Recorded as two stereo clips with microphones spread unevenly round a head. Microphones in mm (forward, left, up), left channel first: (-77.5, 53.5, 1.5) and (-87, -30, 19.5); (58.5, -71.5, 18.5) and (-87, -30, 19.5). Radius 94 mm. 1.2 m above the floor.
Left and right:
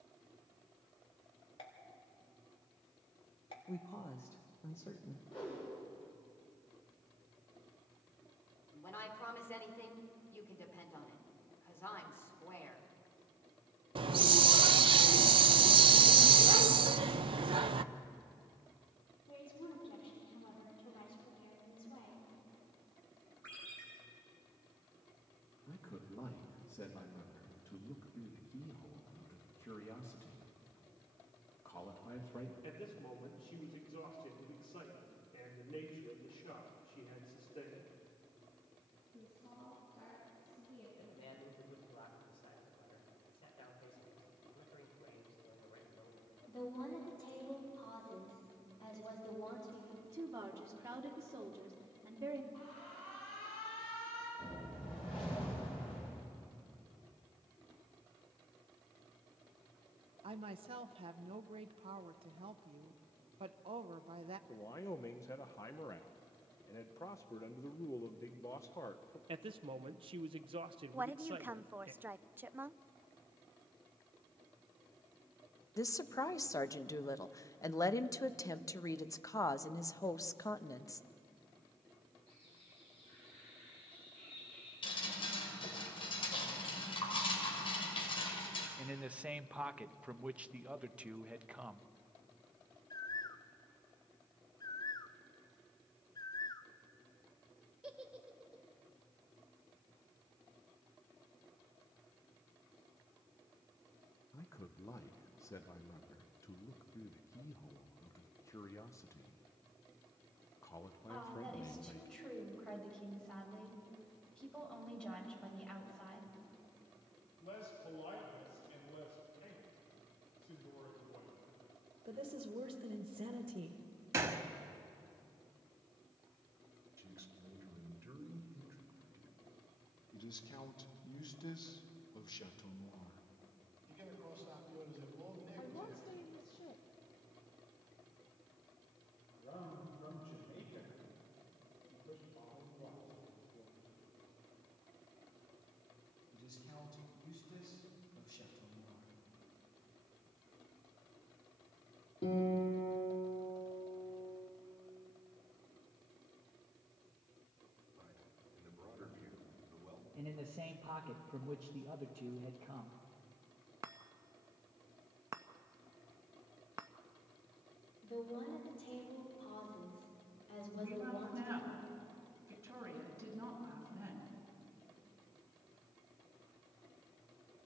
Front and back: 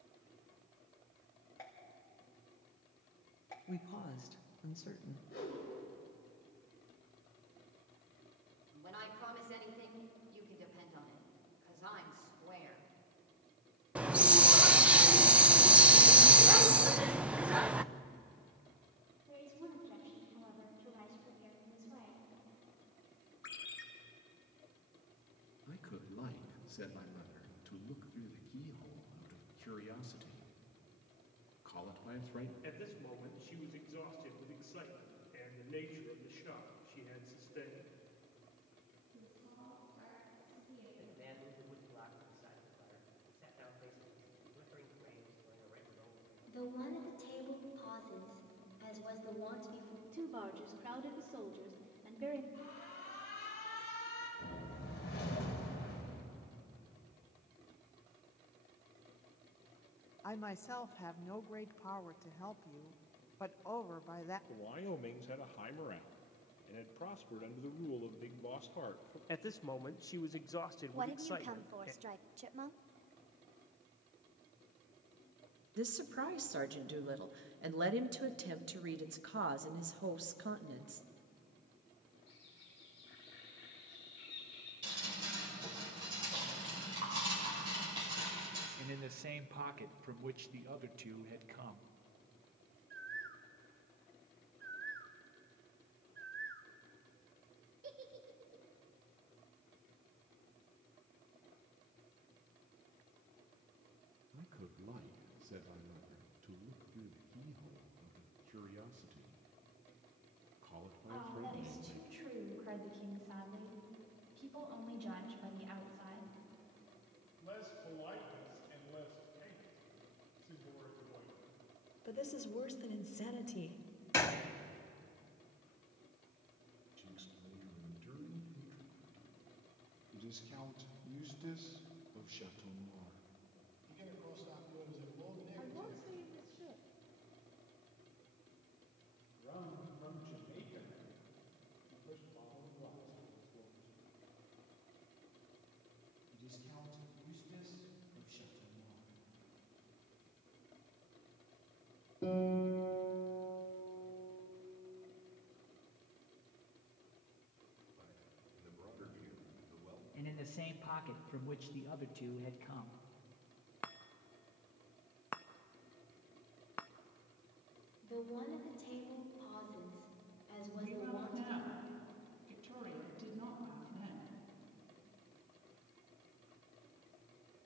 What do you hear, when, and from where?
1.6 s a pop: 60° left, 2 m
3.7 s a woman speaking: 20° left, 0.7 m
5.3 s a whoosh: 25° left, 6 m
8.7 s a woman speaking: 150° left, 3.5 m
13.9 s a hiss: 115° right, 0.6 m
19.3 s a woman speaking: 90° left, 4 m
23.4 s a ringtone: 5° right, 2.5 m
25.7 s a man speaking: 15° left, 1.9 m
32.6 s a man speaking: 30° left, 3 m
39.1 s a woman speaking: 140° left, 9 m
41.0 s a man speaking: 85° left, 5 m
46.5 s a woman speaking: 20° left, 3.5 m
50.0 s a woman speaking: 150° right, 3 m
52.5 s an alarm: 35° left, 4.5 m
54.4 s a whoosh: 25° left, 4 m
60.2 s a woman speaking: 90° right, 0.8 m
64.5 s a man speaking: 30° left, 0.7 m
69.3 s a man speaking: 80° right, 0.7 m
70.9 s a woman speaking: 170° right, 0.6 m
75.8 s a woman speaking: 135° left, 0.9 m
82.3 s a bird: 25° left, 8.5 m
84.8 s dripping: 95° left, 4 m
88.8 s a man speaking: 175° right, 1.0 m
92.9 s a bird: 125° left, 0.6 m
97.8 s a giggle: 170° right, 2.5 m
104.3 s a man speaking: 125° left, 0.9 m
111.1 s a woman speaking: 165° left, 6.5 m
117.4 s a man speaking: 60° left, 4.5 m
122.0 s a woman speaking: 55° right, 1.4 m
124.1 s a gunshot: 80° right, 1.3 m
127.0 s a man speaking: 150° right, 4 m
130.1 s a man speaking: 100° left, 1.8 m
133.9 s a man speaking: 165° right, 9.5 m
135.6 s a woman speaking: 95° left, 1.0 m
139.4 s a man speaking: 50° left, 6.5 m
146.3 s a man speaking: 115° left, 7.5 m
152.2 s a guitar: 60° left, 2.5 m
158.0 s a man speaking: 165° right, 4.5 m
160.1 s a man speaking: 25° right, 1.0 m
163.8 s a chime: 90° right, 0.5 m
168.0 s a woman speaking: 50° left, 3.5 m
170.8 s a woman speaking: 155° right, 9 m